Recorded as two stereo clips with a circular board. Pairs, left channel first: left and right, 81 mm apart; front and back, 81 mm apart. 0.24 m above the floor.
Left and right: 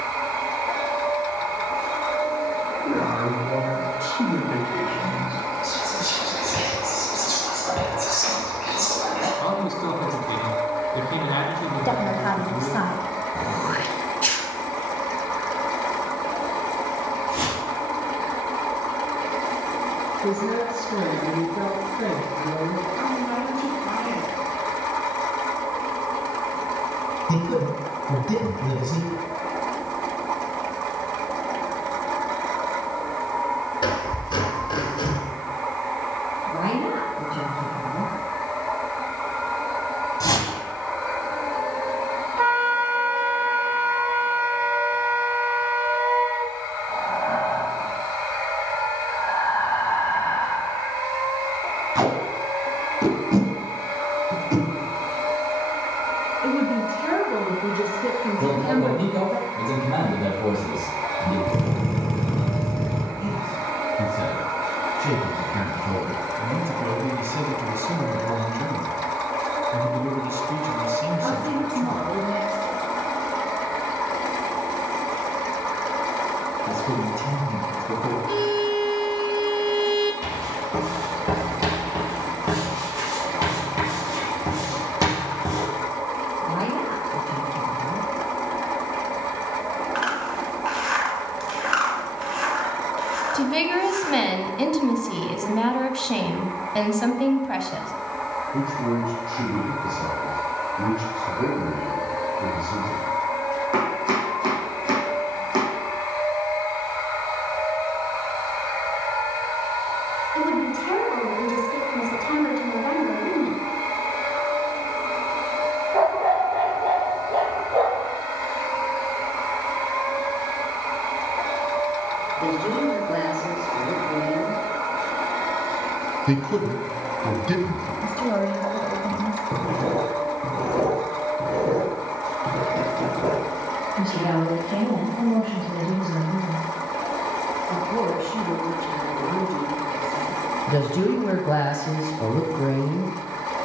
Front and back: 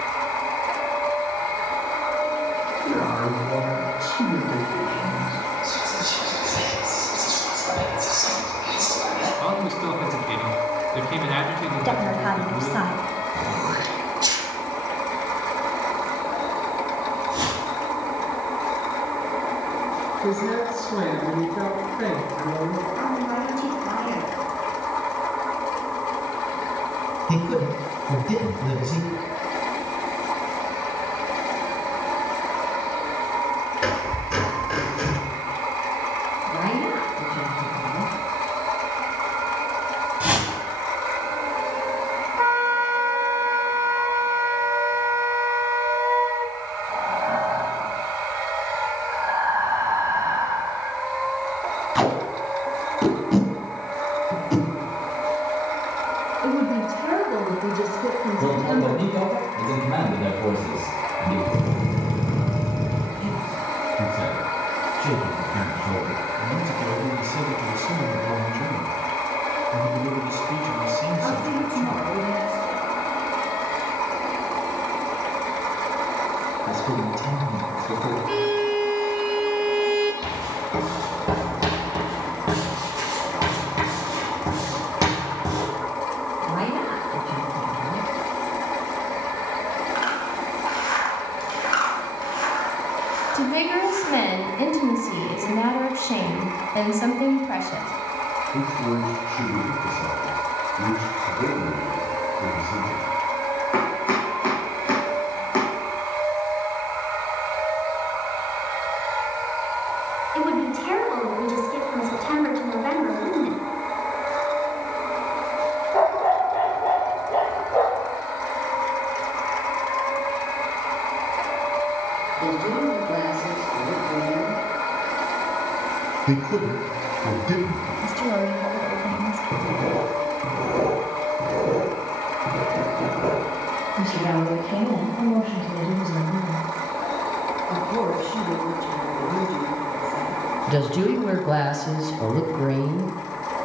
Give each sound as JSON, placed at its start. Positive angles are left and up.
{"t": 2.9, "sound": "a man speaking", "azimuth_deg": -60, "distance_m": 1.9}
{"t": 5.6, "sound": "whispering", "azimuth_deg": -155, "distance_m": 3.5}
{"t": 9.4, "sound": "a man speaking", "azimuth_deg": 90, "distance_m": 2.5}
{"t": 11.8, "sound": "a woman speaking", "azimuth_deg": 80, "distance_m": 1.5}
{"t": 13.3, "sound": "throat clearing", "azimuth_deg": 160, "distance_m": 1.3}
{"t": 17.3, "sound": "a whoosh", "azimuth_deg": -150, "distance_m": 3.5}
{"t": 20.2, "sound": "a woman speaking", "azimuth_deg": -80, "distance_m": 2.5}
{"t": 22.9, "sound": "a woman speaking", "azimuth_deg": -40, "distance_m": 4.0}
{"t": 27.3, "sound": "a man speaking", "azimuth_deg": 75, "distance_m": 3.0}
{"t": 33.8, "sound": "a squeak", "azimuth_deg": 80, "distance_m": 2.5}
{"t": 36.5, "sound": "a woman speaking", "azimuth_deg": -80, "distance_m": 4.0}
{"t": 40.2, "sound": "a whoosh", "azimuth_deg": 110, "distance_m": 2.0}
{"t": 42.4, "sound": "a flute", "azimuth_deg": -145, "distance_m": 0.7}
{"t": 46.9, "sound": "breathing", "azimuth_deg": 145, "distance_m": 1.3}
{"t": 52.0, "sound": "tape being pulled", "azimuth_deg": -90, "distance_m": 1.6}
{"t": 56.4, "sound": "a woman speaking", "azimuth_deg": -155, "distance_m": 2.5}
{"t": 58.4, "sound": "a man speaking", "azimuth_deg": -70, "distance_m": 5.0}
{"t": 61.5, "sound": "a drill", "azimuth_deg": 5, "distance_m": 2.5}
{"t": 63.2, "sound": "a man speaking", "azimuth_deg": -65, "distance_m": 2.0}
{"t": 66.4, "sound": "a man speaking", "azimuth_deg": -135, "distance_m": 1.6}
{"t": 71.2, "sound": "a woman speaking", "azimuth_deg": -65, "distance_m": 3.0}
{"t": 76.7, "sound": "a man speaking", "azimuth_deg": -140, "distance_m": 3.0}
{"t": 78.3, "sound": "a violin", "azimuth_deg": -100, "distance_m": 1.6}
{"t": 80.2, "sound": "writing", "azimuth_deg": -135, "distance_m": 3.5}
{"t": 86.4, "sound": "a woman speaking", "azimuth_deg": -90, "distance_m": 6.0}
{"t": 90.0, "sound": "a zipper", "azimuth_deg": -10, "distance_m": 3.0}
{"t": 93.3, "sound": "a woman speaking", "azimuth_deg": 10, "distance_m": 1.3}
{"t": 98.5, "sound": "a man speaking", "azimuth_deg": -70, "distance_m": 4.5}
{"t": 103.7, "sound": "chopping", "azimuth_deg": -70, "distance_m": 4.5}
{"t": 110.3, "sound": "a woman speaking", "azimuth_deg": 80, "distance_m": 2.5}
{"t": 115.9, "sound": "a dog barking", "azimuth_deg": -60, "distance_m": 2.0}
{"t": 122.4, "sound": "a woman speaking", "azimuth_deg": -165, "distance_m": 3.0}
{"t": 126.3, "sound": "a man speaking", "azimuth_deg": -165, "distance_m": 1.2}
{"t": 128.0, "sound": "a woman speaking", "azimuth_deg": 85, "distance_m": 0.9}
{"t": 129.5, "sound": "writing", "azimuth_deg": -115, "distance_m": 3.5}
{"t": 134.0, "sound": "a woman speaking", "azimuth_deg": -80, "distance_m": 4.5}
{"t": 137.7, "sound": "a woman speaking", "azimuth_deg": -40, "distance_m": 3.5}
{"t": 140.7, "sound": "a woman speaking", "azimuth_deg": 90, "distance_m": 1.2}